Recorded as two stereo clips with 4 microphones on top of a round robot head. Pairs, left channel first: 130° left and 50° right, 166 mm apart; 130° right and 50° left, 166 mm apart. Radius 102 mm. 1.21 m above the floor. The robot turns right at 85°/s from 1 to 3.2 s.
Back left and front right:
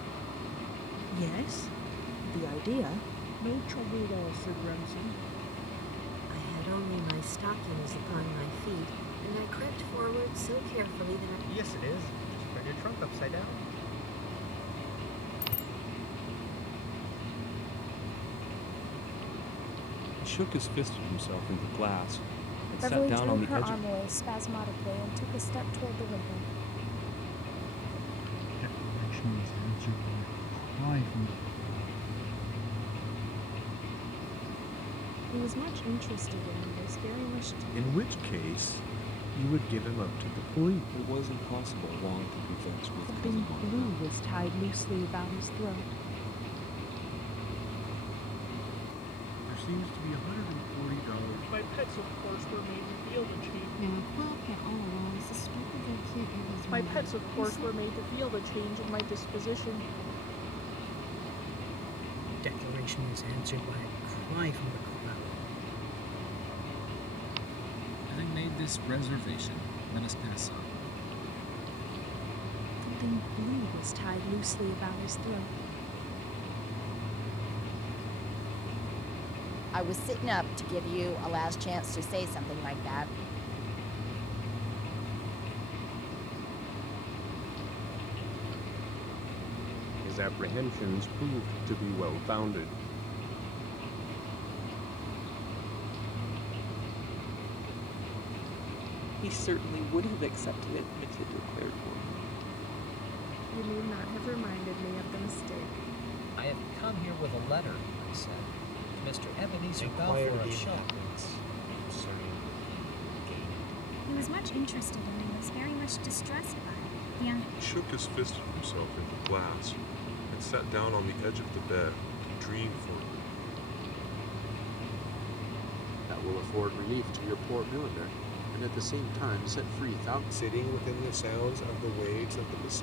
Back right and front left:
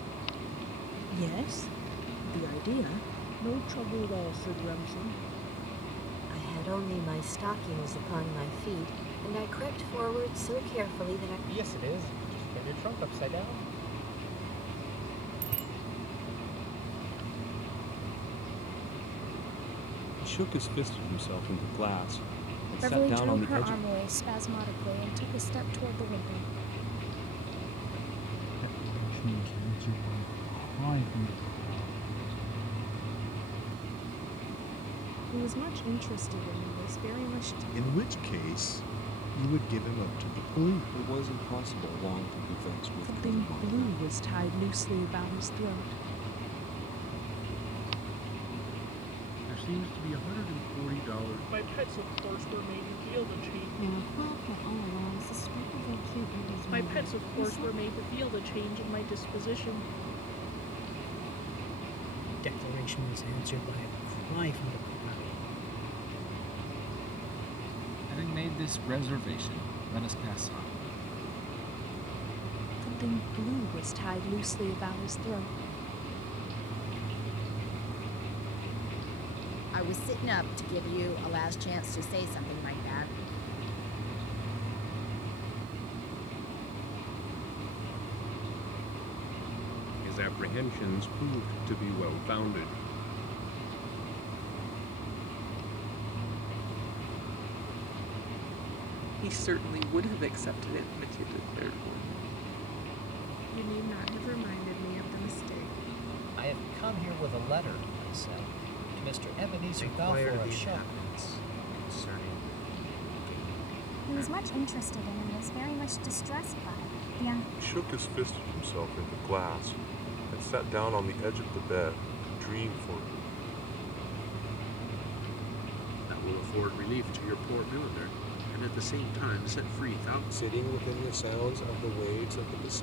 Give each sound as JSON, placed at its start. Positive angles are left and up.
{"t": 1.1, "sound": "a woman speaking", "azimuth_deg": 85}
{"t": 3.4, "sound": "a woman speaking", "azimuth_deg": 165}
{"t": 6.3, "sound": "a woman speaking", "azimuth_deg": -35}
{"t": 11.5, "sound": "a man speaking", "azimuth_deg": 110}
{"t": 15.4, "sound": "a bicycle bell", "azimuth_deg": 95}
{"t": 20.2, "sound": "a man speaking", "azimuth_deg": 175}
{"t": 22.8, "sound": "a woman speaking", "azimuth_deg": 55}
{"t": 28.6, "sound": "a man speaking", "azimuth_deg": 170}
{"t": 35.3, "sound": "a woman speaking", "azimuth_deg": 0}
{"t": 37.7, "sound": "a man speaking", "azimuth_deg": -155}
{"t": 40.9, "sound": "a man speaking", "azimuth_deg": 175}
{"t": 43.0, "sound": "a woman speaking", "azimuth_deg": 45}
{"t": 49.5, "sound": "a man speaking", "azimuth_deg": 150}
{"t": 51.5, "sound": "a woman speaking", "azimuth_deg": 90}
{"t": 53.8, "sound": "a woman speaking", "azimuth_deg": 180}
{"t": 56.7, "sound": "a woman speaking", "azimuth_deg": -160}
{"t": 62.4, "sound": "a man speaking", "azimuth_deg": -80}
{"t": 68.1, "sound": "a man speaking", "azimuth_deg": 135}
{"t": 72.8, "sound": "a woman speaking", "azimuth_deg": -40}
{"t": 79.7, "sound": "a woman speaking", "azimuth_deg": -145}
{"t": 90.0, "sound": "a man speaking", "azimuth_deg": -120}
{"t": 99.2, "sound": "a woman speaking", "azimuth_deg": 75}
{"t": 103.5, "sound": "a woman speaking", "azimuth_deg": -155}
{"t": 106.4, "sound": "a man speaking", "azimuth_deg": 95}
{"t": 109.8, "sound": "a man speaking", "azimuth_deg": -105}
{"t": 114.1, "sound": "a woman speaking", "azimuth_deg": 160}
{"t": 117.6, "sound": "a man speaking", "azimuth_deg": 130}
{"t": 126.1, "sound": "a man speaking", "azimuth_deg": -120}
{"t": 130.3, "sound": "a man speaking", "azimuth_deg": 175}